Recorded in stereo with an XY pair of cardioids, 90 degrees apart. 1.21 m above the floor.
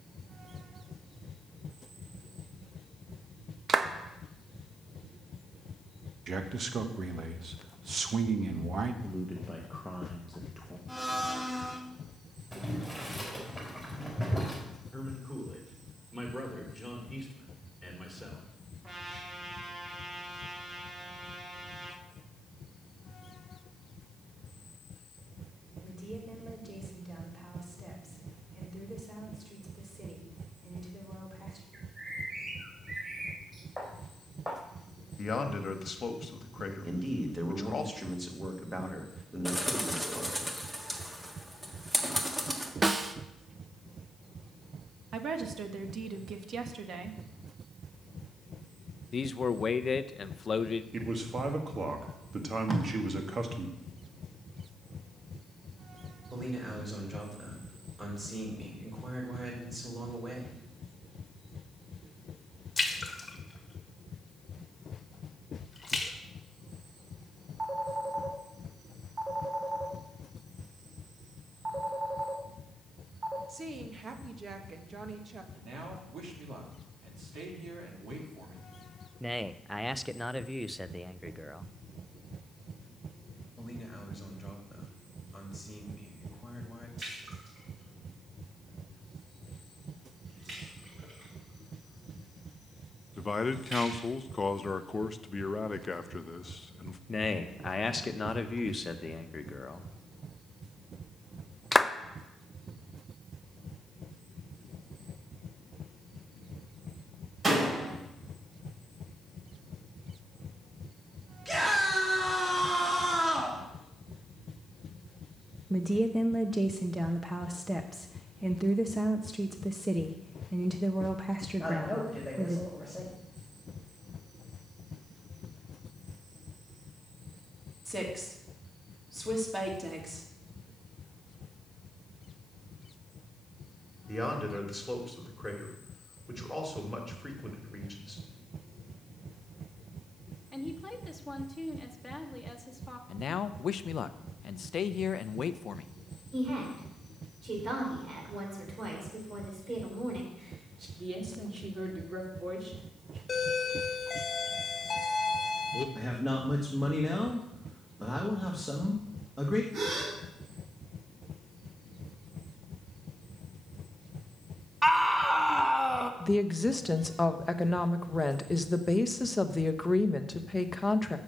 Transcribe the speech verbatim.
Projectoscope relays swinging in wide, polluted by crimes and torment. Herman Coolidge, my brother John Eastman, and myself. Medea then led Jason down the palace steps and through the silent streets of the city and into the royal pasture. Beyond it are the slopes of the crater. Indeed, there were more instruments at work about her than there could have been. I registered their deed of gift yesterday. These were weighted and floated. It was five o'clock, the time when she was accustomed. Helena Alexandrovna, on seeing me, inquired why I had been so long away. Seeing Happy Jack and Johnny Chuck. Now wish me luck, and stay here and wait for me. Nay, I ask it not of you, said the angry girl. Helena Alexandrovna, on seeing me, inquired why. Divided counsels caused our course to be erratic after this. And nay, I ask it not of you, said the angry girl. Medea then led Jason down the palace steps and through the silent streets of the city and into the royal pasture ground. I know, did they whistle or sing? Six. Swiss baked eggs. Beyond it are the slopes of the crater, which are also much frequented regions. And he played this one tune as badly as his father. And now, wish me luck, and stay here and wait for me. He had. She thought he had once or twice before this fatal morning. The instant she heard the gruff voice. I have not much money now, but I will have some. Agree? The existence of economic rent is the basis of the agreement to pay contract.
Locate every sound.
3.7 s a clap: 50° right, 0.8 m
6.3 s a man speaking: 55° right, 1.3 m
9.0 s a man speaking: 5° left, 1.2 m
10.9 s a blender: 15° right, 2 m
12.5 s boiling: 5° right, 4 m
14.9 s a man speaking: 5° right, 3.5 m
18.8 s a trumpet: 35° right, 3 m
25.8 s a woman speaking: 30° right, 4 m
31.7 s a bird: 45° right, 2.5 m
33.8 s footsteps: 5° right, 3.5 m
35.2 s a man speaking: 45° left, 1.4 m
36.8 s a man speaking: 20° right, 1.9 m
39.5 s a bird: 15° right, 1.5 m
42.8 s a snare drum: 25° right, 0.7 m
45.1 s a woman speaking: 65° right, 1.3 m
49.1 s a man speaking: 40° left, 0.6 m
50.9 s a man speaking: 45° right, 1.7 m
52.7 s tape being pulled: 25° right, 2.5 m
56.3 s a man speaking: 30° right, 4.5 m
62.8 s a splash: 25° left, 1.6 m
67.6 s a phone ringing: 35° right, 2.5 m
73.5 s a woman speaking: 45° right, 1.5 m
75.5 s a man speaking: 70° right, 2.5 m
79.2 s a man speaking: straight ahead, 0.5 m
83.6 s a man speaking: 10° left, 2.5 m
87.0 s a splash: 50° right, 6.5 m
93.2 s a man speaking: 25° left, 0.8 m
97.1 s a man speaking: 30° left, 1.1 m
101.7 s a clap: 10° left, 0.7 m
107.4 s a door slam: 35° right, 5.5 m
111.5 s a scream: 20° right, 3.5 m
115.7 s a woman speaking: 15° right, 0.8 m
121.6 s a man speaking: straight ahead, 3 m
127.8 s a woman speaking: 20° right, 3 m
134.1 s a man speaking: straight ahead, 3 m
140.5 s a woman speaking: straight ahead, 1.8 m
143.1 s a man speaking: 55° left, 0.6 m
146.3 s a woman speaking: 55° right, 4 m
151.0 s a woman speaking: 45° right, 3 m
153.3 s a doorbell: 40° left, 1.2 m
155.9 s a man speaking: 5° right, 1.4 m
159.7 s a gasp: 65° right, 6 m
164.8 s a scream: 10° right, 1.3 m
166.2 s a woman speaking: 10° left, 0.9 m